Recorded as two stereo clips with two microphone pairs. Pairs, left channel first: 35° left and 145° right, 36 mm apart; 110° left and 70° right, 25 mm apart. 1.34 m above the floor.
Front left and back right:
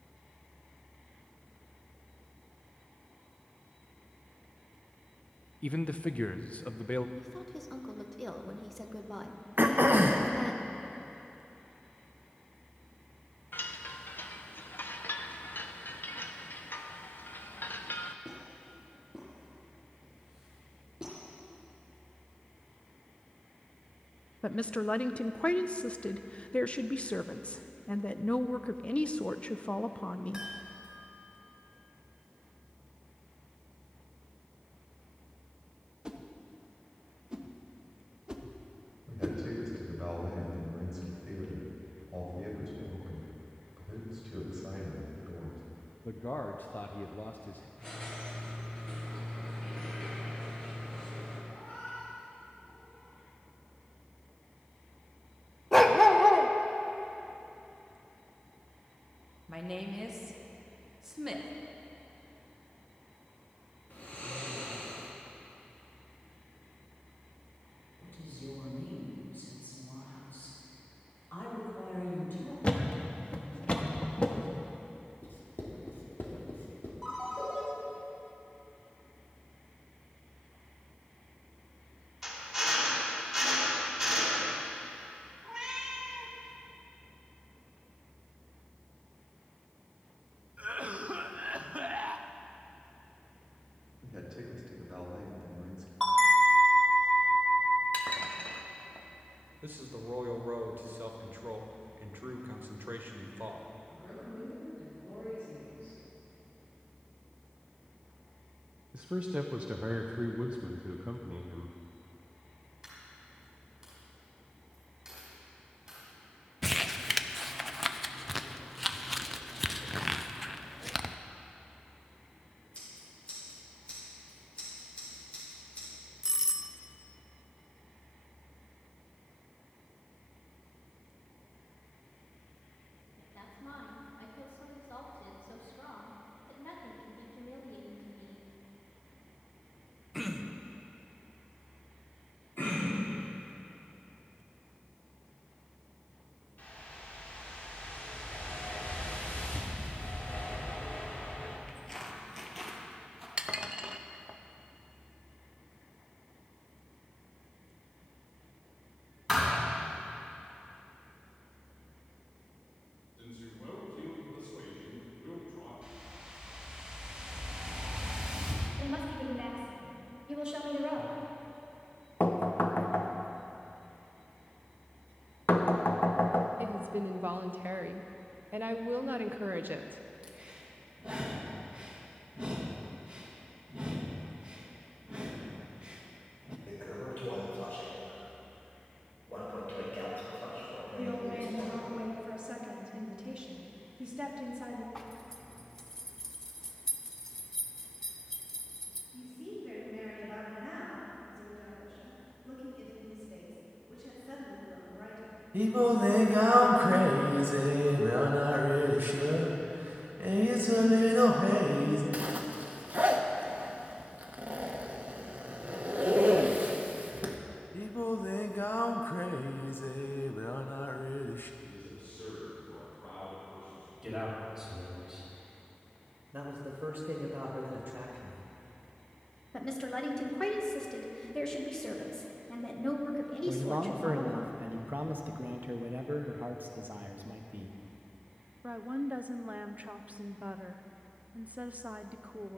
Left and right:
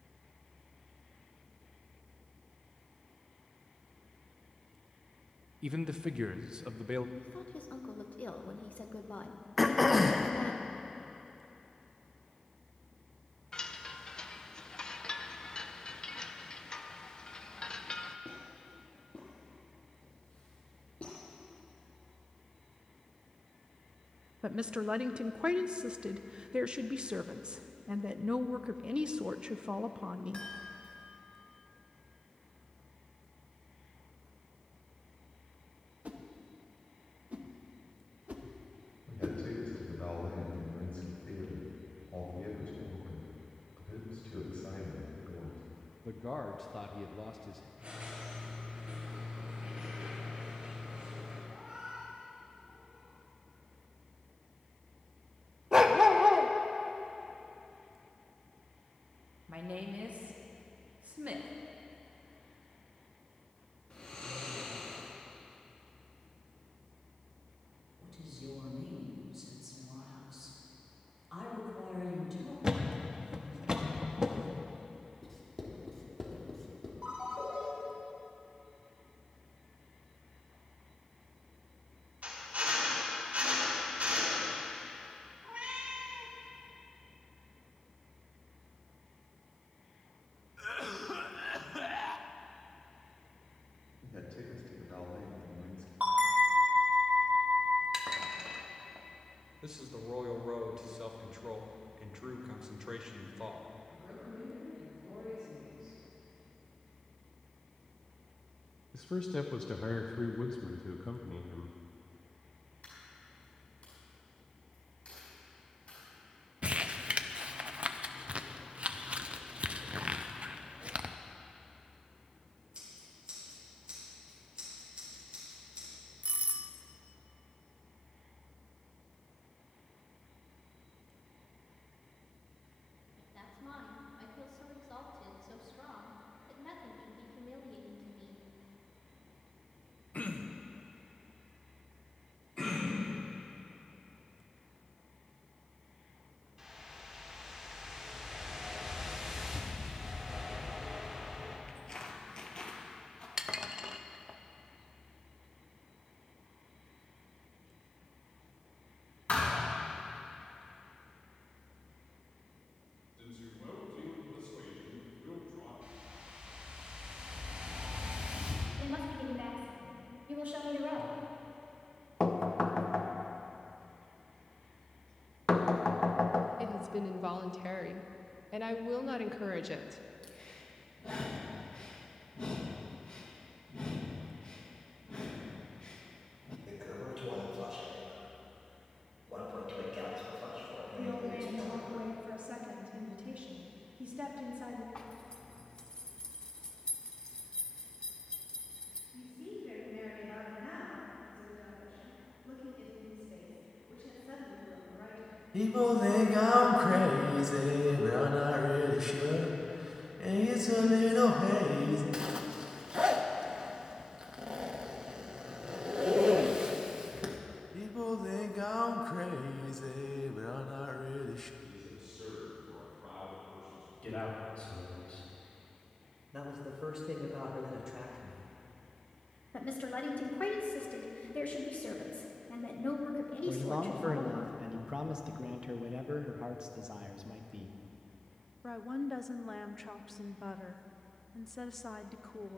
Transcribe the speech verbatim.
Even the figures of the Bale... I thought his uncle looked ill when he said goodbye. But Mister Luddington quite insisted there should be servants, and that no work of any sort should fall upon me. We had tickets to the ballet and the Marinsky Theater. All theaters were open, but it was too exciting to go into. The guards thought he had lost his head. My name is Smith. What is your name, Mistress Morehouse? I require you to... This is the royal road to self-control and true concentration and thought. His first step was to hire three woodsmen to accompany him. He will show me the road. It has been involuntary, and I will not encourage it. one point two eight gallons per flush. The old man did not wait for a second invitation. He stepped inside the... People think I'm crazy, but I'm not really sure. And it's a little hazy. People think I'm crazy, but I'm not really sure. Get out, Smith. That was the first thing about her that attracted me. But Mister Luddington quite insisted there should be servants, and that no work of any sort should follow enough. Promised to grant her whatever her heart's desires might be. Fry one dozen lamb chops in butter and set aside to cool.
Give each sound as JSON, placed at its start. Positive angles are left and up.
{"t": 5.6, "sound": "a man speaking", "azimuth_deg": -10, "distance_m": 0.6}
{"t": 7.2, "sound": "a woman speaking", "azimuth_deg": 120, "distance_m": 0.9}
{"t": 9.6, "sound": "throat clearing", "azimuth_deg": -160, "distance_m": 0.8}
{"t": 13.5, "sound": "a chime", "azimuth_deg": 55, "distance_m": 0.5}
{"t": 18.2, "sound": "a squeak", "azimuth_deg": 145, "distance_m": 5.0}
{"t": 24.4, "sound": "a woman speaking", "azimuth_deg": -15, "distance_m": 0.5}
{"t": 30.3, "sound": "a chime", "azimuth_deg": 145, "distance_m": 2.5}
{"t": 36.0, "sound": "a whoosh", "azimuth_deg": -75, "distance_m": 0.8}
{"t": 39.1, "sound": "a man speaking", "azimuth_deg": 135, "distance_m": 4.5}
{"t": 46.0, "sound": "a man speaking", "azimuth_deg": 35, "distance_m": 0.6}
{"t": 47.8, "sound": "a squeak", "azimuth_deg": -30, "distance_m": 4.5}
{"t": 51.5, "sound": "a cat meowing", "azimuth_deg": -10, "distance_m": 4.0}
{"t": 55.7, "sound": "a dog barking", "azimuth_deg": -35, "distance_m": 0.8}
{"t": 59.5, "sound": "a woman speaking", "azimuth_deg": -65, "distance_m": 1.4}
{"t": 63.9, "sound": "snoring", "azimuth_deg": 70, "distance_m": 2.5}
{"t": 68.0, "sound": "a woman speaking", "azimuth_deg": 15, "distance_m": 5.0}
{"t": 72.6, "sound": "a thud", "azimuth_deg": -10, "distance_m": 0.9}
{"t": 75.2, "sound": "writing", "azimuth_deg": 35, "distance_m": 1.7}
{"t": 77.0, "sound": "a ringtone", "azimuth_deg": -45, "distance_m": 3.0}
{"t": 82.2, "sound": "a drill", "azimuth_deg": -60, "distance_m": 3.0}
{"t": 85.4, "sound": "a cat meowing", "azimuth_deg": -80, "distance_m": 1.3}
{"t": 90.6, "sound": "a cough", "azimuth_deg": -165, "distance_m": 0.6}
{"t": 94.0, "sound": "a man speaking", "azimuth_deg": 140, "distance_m": 2.5}
{"t": 96.0, "sound": "a bell", "azimuth_deg": -45, "distance_m": 2.0}
{"t": 97.9, "sound": "dishes clattering", "azimuth_deg": 0, "distance_m": 1.0}
{"t": 99.6, "sound": "a man speaking", "azimuth_deg": -135, "distance_m": 1.3}
{"t": 103.9, "sound": "a woman speaking", "azimuth_deg": 20, "distance_m": 4.5}
{"t": 108.9, "sound": "a man speaking", "azimuth_deg": 160, "distance_m": 0.6}
{"t": 112.8, "sound": "a dropped coin", "azimuth_deg": 140, "distance_m": 4.5}
{"t": 116.6, "sound": "crumpling", "azimuth_deg": -50, "distance_m": 0.5}
{"t": 122.7, "sound": "scissors", "azimuth_deg": -20, "distance_m": 5.0}
{"t": 126.2, "sound": "a doorbell", "azimuth_deg": -65, "distance_m": 0.6}
{"t": 133.2, "sound": "a woman speaking", "azimuth_deg": 45, "distance_m": 2.5}
{"t": 140.1, "sound": "throat clearing", "azimuth_deg": 120, "distance_m": 0.7}
{"t": 142.6, "sound": "throat clearing", "azimuth_deg": 45, "distance_m": 3.5}
{"t": 146.6, "sound": "a whoosh", "azimuth_deg": 5, "distance_m": 2.0}
{"t": 151.7, "sound": "footsteps", "azimuth_deg": 95, "distance_m": 1.5}
{"t": 153.4, "sound": "dishes clattering", "azimuth_deg": -120, "distance_m": 0.6}
{"t": 159.3, "sound": "a thud", "azimuth_deg": 120, "distance_m": 3.5}
{"t": 163.2, "sound": "a man speaking", "azimuth_deg": 80, "distance_m": 5.5}
{"t": 165.8, "sound": "a whoosh", "azimuth_deg": -80, "distance_m": 3.0}
{"t": 168.8, "sound": "a woman speaking", "azimuth_deg": -75, "distance_m": 3.0}
{"t": 172.2, "sound": "knocking", "azimuth_deg": 50, "distance_m": 0.8}
{"t": 176.6, "sound": "a woman speaking", "azimuth_deg": -155, "distance_m": 0.7}
{"t": 180.2, "sound": "breathing", "azimuth_deg": 155, "distance_m": 1.3}
{"t": 186.7, "sound": "a toilet flushing", "azimuth_deg": 5, "distance_m": 4.0}
{"t": 191.0, "sound": "a woman speaking", "azimuth_deg": -80, "distance_m": 2.0}
{"t": 194.9, "sound": "a zipper", "azimuth_deg": 105, "distance_m": 1.1}
{"t": 199.1, "sound": "a woman speaking", "azimuth_deg": 120, "distance_m": 3.5}
{"t": 205.5, "sound": "singing", "azimuth_deg": -140, "distance_m": 1.4}
{"t": 212.1, "sound": "a zipper", "azimuth_deg": -120, "distance_m": 0.9}
{"t": 217.7, "sound": "singing", "azimuth_deg": 40, "distance_m": 0.7}
{"t": 221.6, "sound": "a man speaking", "azimuth_deg": -5, "distance_m": 4.5}
{"t": 224.0, "sound": "a man speaking", "azimuth_deg": 140, "distance_m": 4.0}
{"t": 226.3, "sound": "a man speaking", "azimuth_deg": -130, "distance_m": 1.4}
{"t": 229.5, "sound": "a woman speaking", "azimuth_deg": 105, "distance_m": 1.5}
{"t": 233.5, "sound": "a man speaking", "azimuth_deg": -120, "distance_m": 1.0}
{"t": 238.6, "sound": "a woman speaking", "azimuth_deg": -175, "distance_m": 0.5}